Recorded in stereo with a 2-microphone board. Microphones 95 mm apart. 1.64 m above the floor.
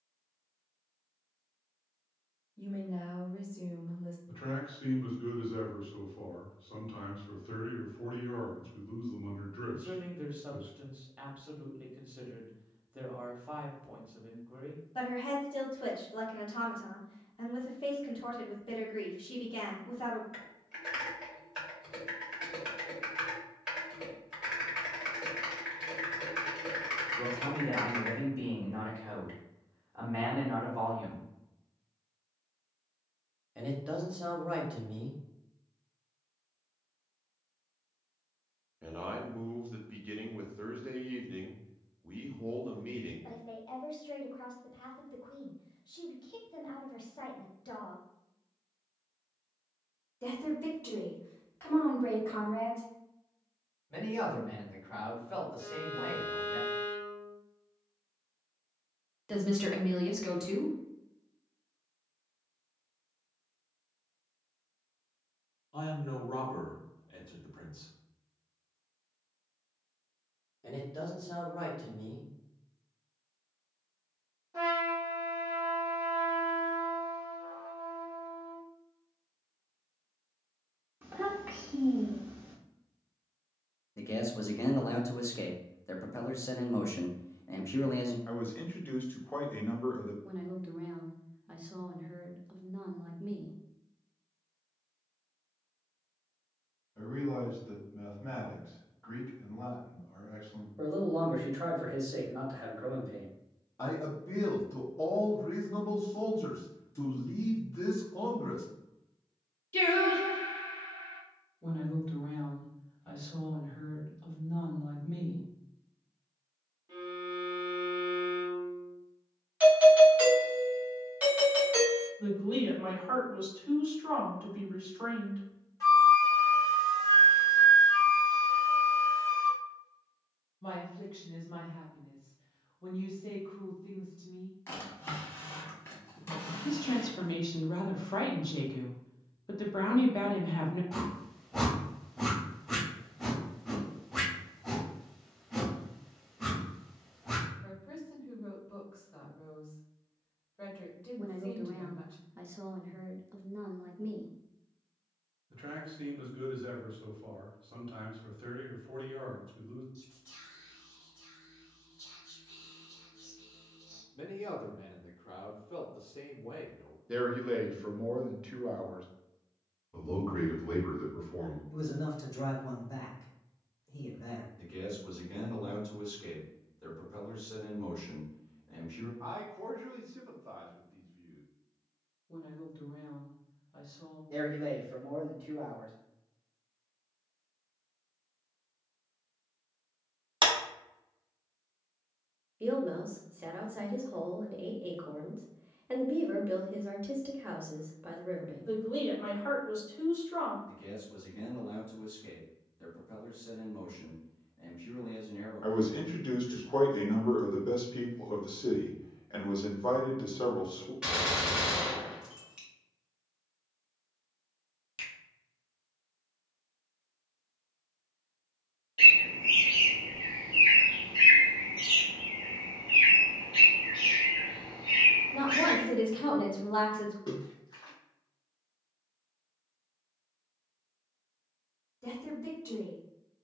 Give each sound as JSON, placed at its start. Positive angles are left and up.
{"t": 2.6, "sound": "a woman speaking", "side_deg": 25, "distance_m": 1.7}
{"t": 4.3, "sound": "a man speaking", "side_deg": 75, "distance_m": 1.0}
{"t": 9.7, "sound": "a man speaking", "side_deg": -15, "distance_m": 0.7}
{"t": 14.9, "sound": "a woman speaking", "side_deg": 65, "distance_m": 0.9}
{"t": 20.3, "sound": "typing on a keyboard", "side_deg": -5, "distance_m": 1.4}
{"t": 27.1, "sound": "a man speaking", "side_deg": -30, "distance_m": 1.3}
{"t": 33.5, "sound": "a man speaking", "side_deg": -10, "distance_m": 0.7}
{"t": 38.8, "sound": "a man speaking", "side_deg": -15, "distance_m": 0.6}
{"t": 43.2, "sound": "a woman speaking", "side_deg": 50, "distance_m": 0.8}
{"t": 50.2, "sound": "a woman speaking", "side_deg": 25, "distance_m": 1.4}
{"t": 53.9, "sound": "a man speaking", "side_deg": 20, "distance_m": 1.7}
{"t": 55.6, "sound": "a violin", "side_deg": 25, "distance_m": 0.6}
{"t": 59.3, "sound": "a woman speaking", "side_deg": -5, "distance_m": 0.9}
{"t": 65.7, "sound": "a man speaking", "side_deg": 60, "distance_m": 0.9}
{"t": 70.6, "sound": "a man speaking", "side_deg": 45, "distance_m": 1.2}
{"t": 74.5, "sound": "a trumpet", "side_deg": -30, "distance_m": 1.2}
{"t": 81.0, "sound": "a child speaking", "side_deg": -20, "distance_m": 0.7}
{"t": 84.0, "sound": "a man speaking", "side_deg": 30, "distance_m": 0.5}
{"t": 88.3, "sound": "a man speaking", "side_deg": 20, "distance_m": 0.5}
{"t": 90.2, "sound": "a woman speaking", "side_deg": -15, "distance_m": 0.5}
{"t": 97.0, "sound": "a man speaking", "side_deg": 20, "distance_m": 1.8}
{"t": 100.8, "sound": "a man speaking", "side_deg": -35, "distance_m": 1.3}
{"t": 103.8, "sound": "a man speaking", "side_deg": 30, "distance_m": 0.8}
{"t": 109.7, "sound": "singing", "side_deg": 25, "distance_m": 1.0}
{"t": 111.6, "sound": "a woman speaking", "side_deg": 15, "distance_m": 1.7}
{"t": 116.9, "sound": "a violin", "side_deg": -40, "distance_m": 1.0}
{"t": 119.6, "sound": "a doorbell", "side_deg": -15, "distance_m": 1.4}
{"t": 122.2, "sound": "a woman speaking", "side_deg": -20, "distance_m": 1.5}
{"t": 125.8, "sound": "a flute", "side_deg": 30, "distance_m": 1.0}
{"t": 130.6, "sound": "a woman speaking", "side_deg": 70, "distance_m": 0.8}
{"t": 134.7, "sound": "a drawer", "side_deg": 25, "distance_m": 0.9}
{"t": 136.7, "sound": "a woman speaking", "side_deg": 45, "distance_m": 0.6}
{"t": 140.9, "sound": "a whoosh", "side_deg": 0, "distance_m": 0.5}
{"t": 147.6, "sound": "a woman speaking", "side_deg": 20, "distance_m": 1.7}
{"t": 151.2, "sound": "a woman speaking", "side_deg": -25, "distance_m": 0.5}
{"t": 155.5, "sound": "a man speaking", "side_deg": -60, "distance_m": 0.9}
{"t": 159.9, "sound": "whispering", "side_deg": 25, "distance_m": 1.8}
{"t": 164.1, "sound": "a man speaking", "side_deg": 80, "distance_m": 0.6}
{"t": 167.1, "sound": "a man speaking", "side_deg": -10, "distance_m": 0.6}
{"t": 169.9, "sound": "a man speaking", "side_deg": 25, "distance_m": 1.6}
{"t": 171.7, "sound": "a man speaking", "side_deg": 40, "distance_m": 0.8}
{"t": 174.6, "sound": "a man speaking", "side_deg": 15, "distance_m": 1.4}
{"t": 179.2, "sound": "a man speaking", "side_deg": -35, "distance_m": 0.6}
{"t": 182.3, "sound": "a woman speaking", "side_deg": 50, "distance_m": 1.2}
{"t": 184.3, "sound": "a man speaking", "side_deg": -25, "distance_m": 0.9}
{"t": 190.4, "sound": "a clap", "side_deg": -55, "distance_m": 0.5}
{"t": 192.6, "sound": "a woman speaking", "side_deg": -20, "distance_m": 0.7}
{"t": 198.6, "sound": "a woman speaking", "side_deg": 25, "distance_m": 1.6}
{"t": 200.7, "sound": "a man speaking", "side_deg": 25, "distance_m": 1.9}
{"t": 205.6, "sound": "a man speaking", "side_deg": 50, "distance_m": 0.7}
{"t": 211.0, "sound": "a gunshot", "side_deg": -10, "distance_m": 0.9}
{"t": 215.0, "sound": "a finger snap", "side_deg": 65, "distance_m": 0.6}
{"t": 219.0, "sound": "a bird", "side_deg": 55, "distance_m": 1.3}
{"t": 225.3, "sound": "a woman speaking", "side_deg": 60, "distance_m": 0.8}
{"t": 227.3, "sound": "a splash", "side_deg": 50, "distance_m": 1.0}
{"t": 232.0, "sound": "a woman speaking", "side_deg": 30, "distance_m": 1.8}